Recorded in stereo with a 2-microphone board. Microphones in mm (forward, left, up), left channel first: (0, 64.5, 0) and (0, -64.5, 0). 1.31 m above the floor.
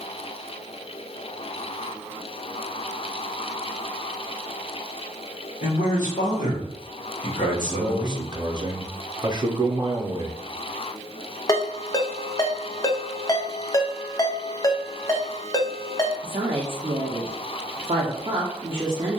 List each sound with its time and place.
5.6 s a man speaking: 80° left, 1.2 m
7.7 s a man speaking: 35° right (ahead or behind), 0.6 m
11.5 s a ringtone: 25° left (ahead or behind), 0.5 m
16.2 s a woman speaking: 40° right (ahead or behind), 0.5 m